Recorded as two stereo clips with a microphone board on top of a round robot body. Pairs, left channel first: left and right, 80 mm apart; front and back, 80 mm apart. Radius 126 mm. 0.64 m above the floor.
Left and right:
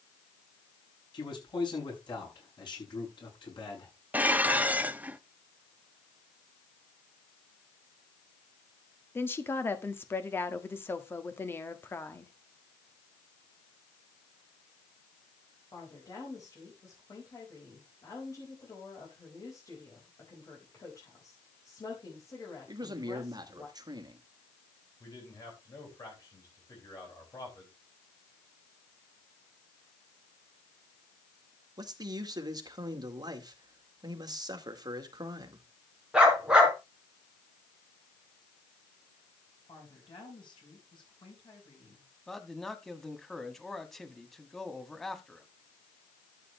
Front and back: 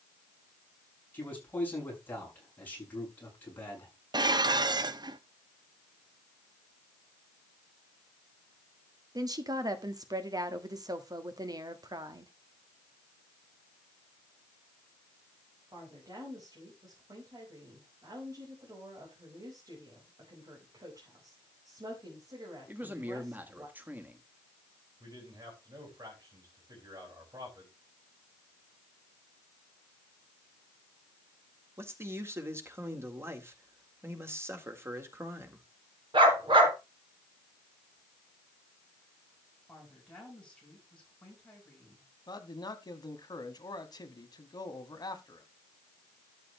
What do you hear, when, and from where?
1.1 s a man speaking: 65° left, 7.5 m
4.1 s dishes clattering: 160° right, 0.8 m
9.2 s a woman speaking: 150° left, 1.7 m
15.7 s a woman speaking: 140° left, 5 m
22.7 s a man speaking: 115° right, 1.8 m
25.0 s a man speaking: 135° left, 6 m
31.8 s a man speaking: 125° right, 2 m
36.1 s a dog barking: 170° right, 3.5 m
39.7 s a woman speaking: 75° left, 9 m
42.3 s a man speaking: 5° left, 2 m